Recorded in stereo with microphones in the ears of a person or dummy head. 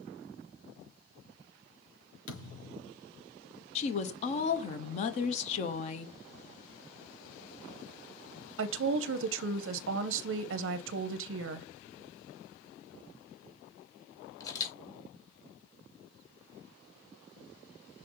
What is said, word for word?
She was all her mother's joy. I told her the truth as honestly as I have told it here.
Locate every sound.
2.3 s a thud: 40° left (ahead or behind), 4 m
3.8 s a woman speaking: 40° left (ahead or behind), 0.8 m
8.6 s a woman speaking: 80° right, 0.6 m
14.4 s a camera shutter: 20° left (ahead or behind), 2.5 m